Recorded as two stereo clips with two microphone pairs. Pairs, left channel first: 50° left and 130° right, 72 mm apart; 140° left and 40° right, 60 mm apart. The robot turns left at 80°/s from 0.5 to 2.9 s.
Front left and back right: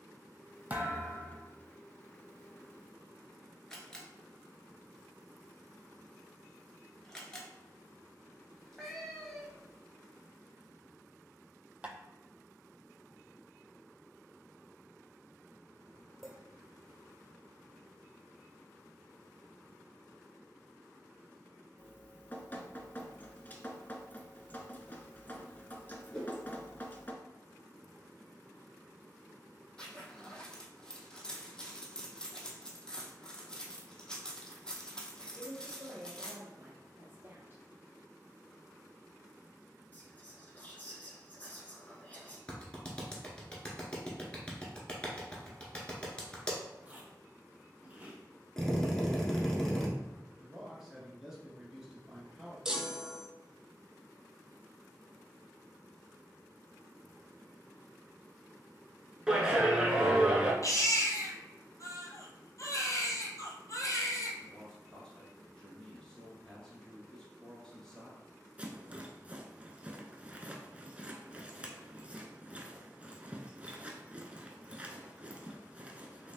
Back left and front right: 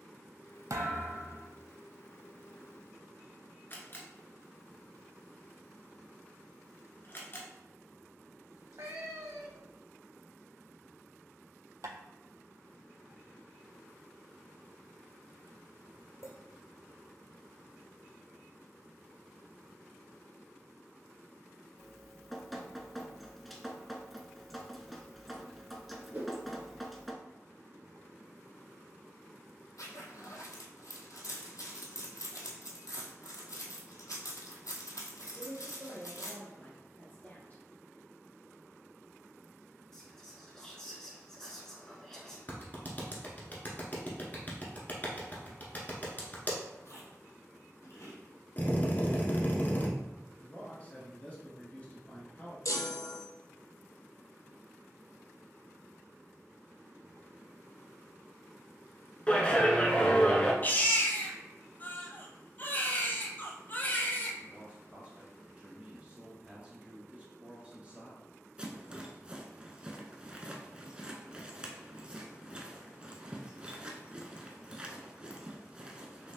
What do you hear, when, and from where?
0.7 s a thud: 60° right, 0.7 m; by 1.5 s 125° right, 0.7 m
3.7 s a camera shutter: 125° left, 1.0 m
8.5 s a cat meowing: 30° right, 1.1 m
11.8 s tapping: 55° right, 0.6 m
16.2 s a clink: 135° left, 1.7 m
21.8 s dripping: 55° left, 0.6 m
26.1 s a whoosh: 15° right, 1.2 m
29.8 s a zipper: 130° left, 1.0 m
35.3 s a woman speaking: 175° right, 2.0 m
39.9 s whispering: 75° left, 1.1 m
42.5 s a clap: 115° left, 1.1 m
46.9 s chewing: 165° left, 1.6 m
48.6 s a drill: 125° left, 1.0 m
50.4 s a man speaking: 150° left, 1.6 m
52.6 s a chime: 150° left, 0.6 m
59.3 s a clap: 170° left, 1.0 m
60.6 s a baby crying: 85° left, 1.0 m
64.4 s a man speaking: 10° right, 1.5 m
68.6 s a rattle: 90° right, 0.6 m